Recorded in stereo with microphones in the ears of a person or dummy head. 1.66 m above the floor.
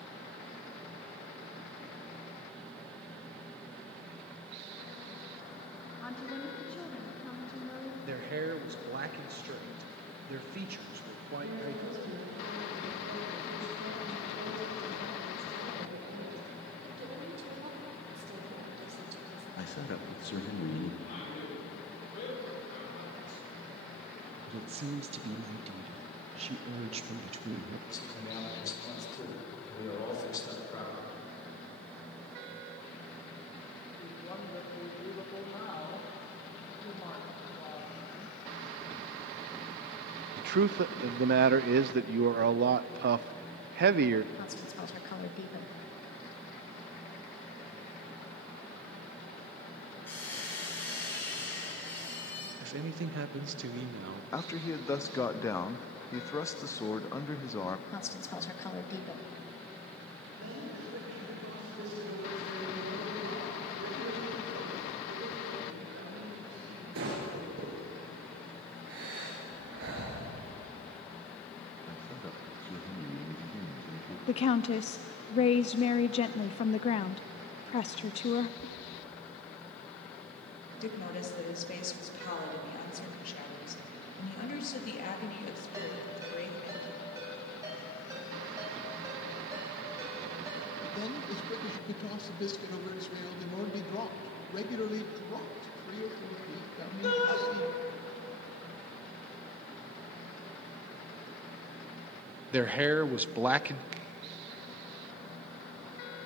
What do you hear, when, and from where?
6.0 s a woman speaking: 15° left (ahead or behind), 3 m
8.1 s a man speaking: 45° right (ahead or behind), 1.4 m
11.4 s a woman speaking: 85° right, 8 m
16.8 s a woman speaking: 45° right (ahead or behind), 4.5 m
19.6 s a man speaking: 65° left (ahead or behind), 1.5 m
21.0 s a man speaking: 50° left (ahead or behind), 7 m
24.5 s a woman speaking: 45° right (ahead or behind), 0.8 m
27.9 s a man speaking: 20° left (ahead or behind), 7 m
34.0 s a woman speaking: 25° left (ahead or behind), 2 m
40.4 s a man speaking: 60° right (ahead or behind), 0.6 m
44.3 s a woman speaking: 55° left (ahead or behind), 1.7 m
50.1 s a squeak: 10° left (ahead or behind), 9 m
52.6 s a man speaking: 80° right, 1.3 m
54.3 s a man speaking: 20° left (ahead or behind), 0.7 m
57.9 s a woman speaking: 15° left (ahead or behind), 2.5 m
60.4 s a man speaking: 70° right (ahead or behind), 7.5 m
67.0 s breathing: 60° right (ahead or behind), 5.5 m
71.9 s a man speaking: 20° left (ahead or behind), 1.1 m
74.3 s a woman speaking: 40° left (ahead or behind), 0.5 m
78.6 s knocking: 70° left (ahead or behind), 3 m
80.8 s a woman speaking: 50° left (ahead or behind), 3.5 m
85.7 s a ringtone: 20° right (ahead or behind), 8 m
90.9 s a man speaking: 25° left (ahead or behind), 2.5 m
97.0 s a shout: 45° left (ahead or behind), 4.5 m
102.5 s a man speaking: 15° right (ahead or behind), 0.5 m
103.9 s a finger snap: 70° right (ahead or behind), 1.1 m